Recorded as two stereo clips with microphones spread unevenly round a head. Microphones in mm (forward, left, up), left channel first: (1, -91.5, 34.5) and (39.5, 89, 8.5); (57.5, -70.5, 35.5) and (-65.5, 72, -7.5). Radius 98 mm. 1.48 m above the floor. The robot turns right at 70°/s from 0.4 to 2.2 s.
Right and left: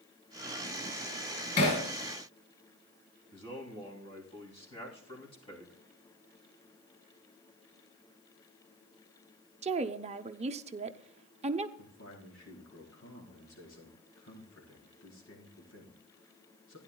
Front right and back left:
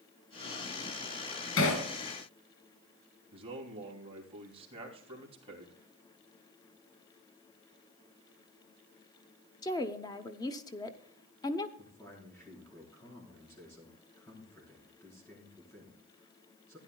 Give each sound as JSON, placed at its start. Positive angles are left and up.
{"t": 1.6, "sound": "hammering", "azimuth_deg": -60, "distance_m": 6.0}
{"t": 3.3, "sound": "a man speaking", "azimuth_deg": -165, "distance_m": 2.5}
{"t": 9.6, "sound": "a woman speaking", "azimuth_deg": 25, "distance_m": 0.6}
{"t": 11.8, "sound": "a man speaking", "azimuth_deg": -130, "distance_m": 4.0}